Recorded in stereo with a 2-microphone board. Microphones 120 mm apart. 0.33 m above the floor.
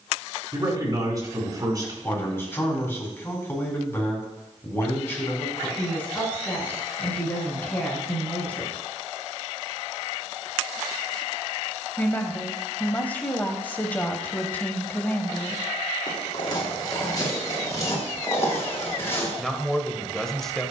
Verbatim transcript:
He recognized for the first on his charmer, so calculating back when it should have occurred. He was upset, and he doesn't care. He knows it. Remember, you must relax the jaw to obtain perambulate. Not more than a dozen steps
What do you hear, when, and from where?
0.5 s a man speaking: 30° right (ahead or behind), 3.5 m
2.0 s a man speaking: 20° left (ahead or behind), 3.5 m
5.8 s a woman speaking: 15° left (ahead or behind), 5.5 m
12.0 s a woman speaking: 15° left (ahead or behind), 1.3 m
16.1 s footsteps: 35° left (ahead or behind), 4 m; by 19.3 s 20° left (ahead or behind), 5 m
19.4 s a man speaking: 5° left (ahead or behind), 1.1 m